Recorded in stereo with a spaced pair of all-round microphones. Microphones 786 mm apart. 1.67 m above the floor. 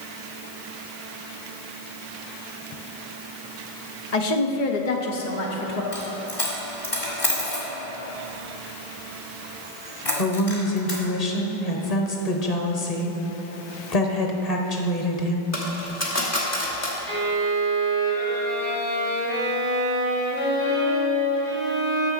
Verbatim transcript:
I shouldn't fear the Duchess so much for twelve. For one's intuition had sensed the jealousy that had actuated him.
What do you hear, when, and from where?
4.1 s a woman speaking: 50° left (ahead or behind), 1.1 m; by 5.8 s 60° left (ahead or behind), 1.5 m
5.9 s a dropped coin: 30° left (ahead or behind), 1.8 m
10.2 s a woman speaking: 50° left (ahead or behind), 1.2 m
15.5 s a dropped coin: 20° left (ahead or behind), 1.2 m
17.1 s a violin: 15° right (ahead or behind), 2.0 m